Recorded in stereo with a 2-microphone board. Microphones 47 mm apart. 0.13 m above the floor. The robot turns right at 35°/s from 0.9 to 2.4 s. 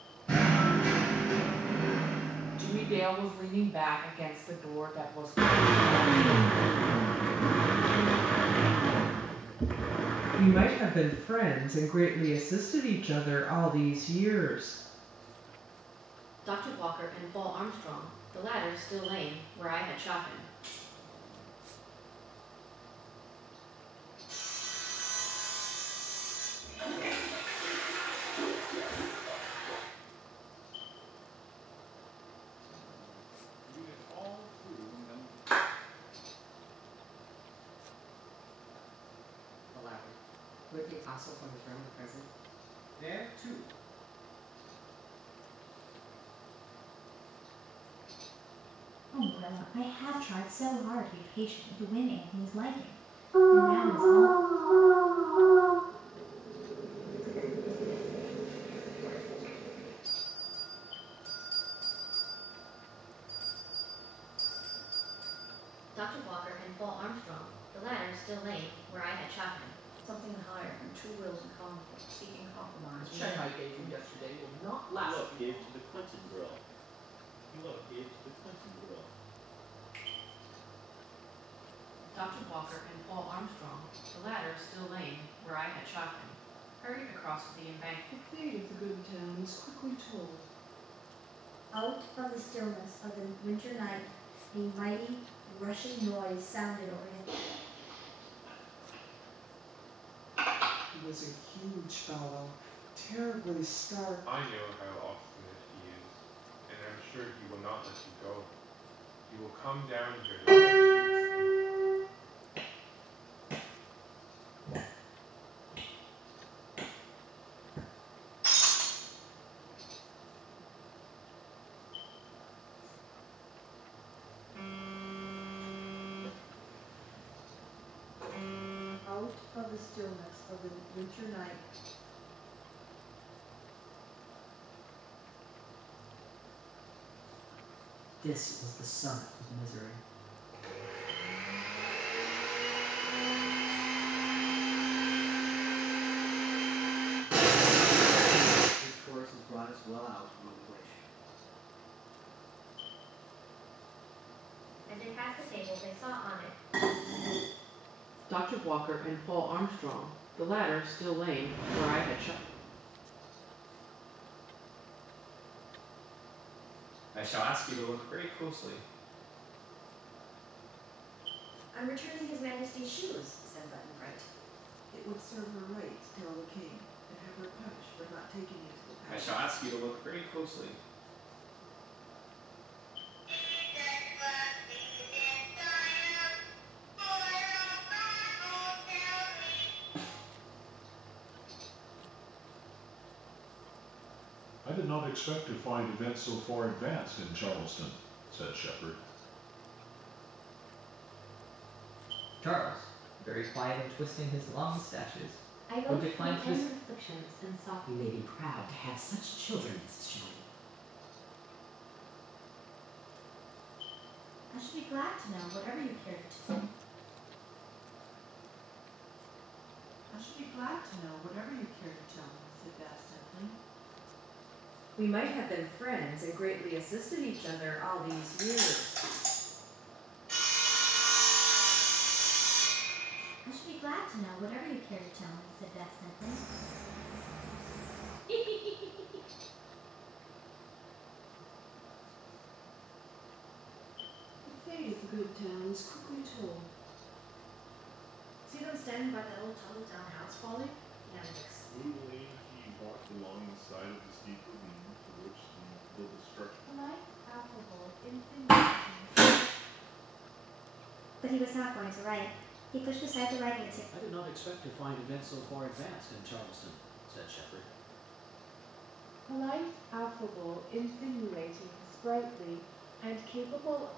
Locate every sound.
0.3 s knocking: 135° left, 1.7 m; by 3.0 s 175° right, 1.7 m
2.6 s a woman speaking: 30° right (ahead or behind), 1.5 m
5.4 s a drill: 20° left (ahead or behind), 0.5 m
10.4 s a woman speaking: 25° left (ahead or behind), 1.3 m
16.4 s a woman speaking: 25° right (ahead or behind), 1.7 m
20.6 s keys jangling: 25° right (ahead or behind), 1.1 m
24.3 s sawing: 20° right (ahead or behind), 1.5 m
26.6 s a toilet flushing: 15° left (ahead or behind), 1.1 m
28.9 s tearing paper: 30° left (ahead or behind), 0.7 m
33.7 s a man speaking: 5° left (ahead or behind), 1.3 m
35.5 s a clap: 20° left (ahead or behind), 0.8 m
39.7 s a man speaking: 15° right (ahead or behind), 1.1 m
43.0 s a man speaking: 25° left (ahead or behind), 1.2 m
49.1 s a woman speaking: 25° left (ahead or behind), 1.6 m
53.3 s an alarm: 15° right (ahead or behind), 1.4 m
55.9 s boiling: 35° right (ahead or behind), 1.5 m
60.0 s a bell: 25° left (ahead or behind), 1.0 m
66.0 s a woman speaking: 30° right (ahead or behind), 1.8 m
70.0 s a woman speaking: 35° right (ahead or behind), 1.4 m
73.0 s a woman speaking: 5° left (ahead or behind), 1.6 m
75.0 s a man speaking: 25° right (ahead or behind), 1.3 m
77.5 s a man speaking: 45° right (ahead or behind), 1.8 m
79.9 s a finger snap: 20° left (ahead or behind), 1.3 m
82.1 s a woman speaking: 15° right (ahead or behind), 1.9 m
88.1 s a woman speaking: 25° right (ahead or behind), 1.4 m
91.7 s a woman speaking: 30° right (ahead or behind), 1.9 m
97.3 s typing on a keyboard: 55° right (ahead or behind), 1.4 m
100.9 s a woman speaking: 20° right (ahead or behind), 1.1 m
104.2 s a man speaking: 25° right (ahead or behind), 1.7 m
110.5 s a piano: 30° right (ahead or behind), 1.8 m
112.6 s a clap: 40° right (ahead or behind), 1.6 m
118.4 s breaking glass: 45° right (ahead or behind), 1.8 m
124.5 s a phone buzzing: 40° right (ahead or behind), 1.2 m
129.1 s a woman speaking: 25° left (ahead or behind), 1.1 m
138.2 s a man speaking: 20° left (ahead or behind), 1.8 m
140.5 s a blender: 5° right (ahead or behind), 0.7 m
147.3 s boiling: 30° right (ahead or behind), 0.6 m
148.8 s a man speaking: 5° left (ahead or behind), 1.6 m
154.9 s a woman speaking: 30° right (ahead or behind), 1.7 m
156.7 s dishes clattering: 25° right (ahead or behind), 1.0 m
158.3 s a woman speaking: 30° right (ahead or behind), 1.3 m
161.3 s a whoosh: 40° right (ahead or behind), 1.1 m
167.1 s a man speaking: 40° right (ahead or behind), 1.5 m
171.7 s a woman speaking: 10° right (ahead or behind), 1.4 m
174.9 s a woman speaking: centre (ahead or behind), 1.2 m
179.1 s a man speaking: 20° right (ahead or behind), 1.2 m
183.3 s singing: centre (ahead or behind), 0.9 m
189.9 s a snare drum: 25° left (ahead or behind), 0.5 m
194.7 s a man speaking: 20° left (ahead or behind), 1.6 m
202.4 s a man speaking: 25° left (ahead or behind), 1.2 m
205.7 s a woman speaking: 5° left (ahead or behind), 1.7 m
207.9 s a woman speaking: 25° left (ahead or behind), 1.4 m
214.5 s a woman speaking: 40° right (ahead or behind), 1.2 m
216.5 s a snare drum: 50° right (ahead or behind), 1.7 m
220.1 s a woman speaking: 15° right (ahead or behind), 1.1 m
225.0 s a woman speaking: 20° right (ahead or behind), 1.4 m
228.1 s chewing: 70° right (ahead or behind), 1.0 m
230.3 s sawing: 20° left (ahead or behind), 0.9 m
233.4 s a woman speaking: 25° left (ahead or behind), 1.5 m
236.2 s a bird: 55° right (ahead or behind), 0.6 m
238.3 s a giggle: 5° left (ahead or behind), 1.9 m
244.5 s a woman speaking: 25° left (ahead or behind), 1.4 m
248.5 s a woman speaking: 30° right (ahead or behind), 1.4 m
251.7 s a man speaking: 5° right (ahead or behind), 1.1 m
256.6 s a woman speaking: 40° right (ahead or behind), 1.9 m
258.5 s a door slam: 5° right (ahead or behind), 1.3 m
261.2 s a woman speaking: 35° right (ahead or behind), 1.2 m
263.9 s a man speaking: 15° left (ahead or behind), 1.1 m
269.3 s a woman speaking: 25° right (ahead or behind), 1.2 m